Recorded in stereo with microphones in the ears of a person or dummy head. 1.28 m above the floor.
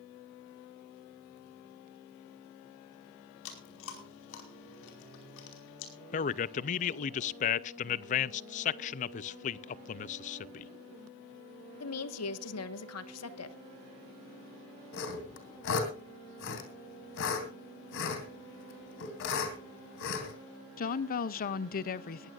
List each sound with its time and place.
3.5 s chewing: 75° left (ahead or behind), 4.5 m
6.1 s a man speaking: 40° left (ahead or behind), 0.5 m
11.8 s a woman speaking: 85° left, 1.4 m
14.9 s sawing: 65° left (ahead or behind), 3 m
20.8 s a woman speaking: 45° left (ahead or behind), 0.6 m